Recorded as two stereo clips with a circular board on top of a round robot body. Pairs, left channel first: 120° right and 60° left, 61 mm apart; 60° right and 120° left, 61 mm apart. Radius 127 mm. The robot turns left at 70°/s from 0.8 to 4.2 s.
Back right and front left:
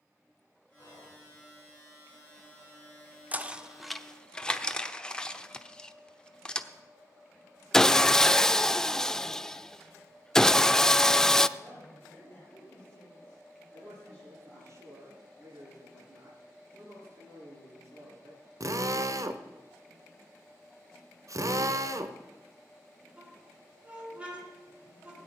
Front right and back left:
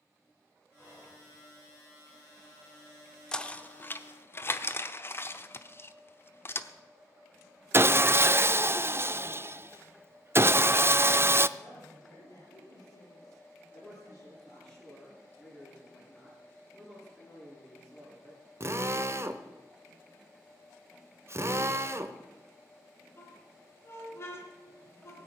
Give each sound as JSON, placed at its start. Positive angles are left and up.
{"t": 0.8, "sound": "whispering", "azimuth_deg": -105, "distance_m": 4.0}
{"t": 3.3, "sound": "knocking", "azimuth_deg": 10, "distance_m": 1.0}
{"t": 7.7, "sound": "sawing", "azimuth_deg": 160, "distance_m": 0.5}
{"t": 11.6, "sound": "a woman speaking", "azimuth_deg": -45, "distance_m": 6.5}
{"t": 13.7, "sound": "a man speaking", "azimuth_deg": 25, "distance_m": 7.5}
{"t": 18.6, "sound": "a drill", "azimuth_deg": 80, "distance_m": 1.0}
{"t": 23.2, "sound": "a squeak", "azimuth_deg": -15, "distance_m": 3.0}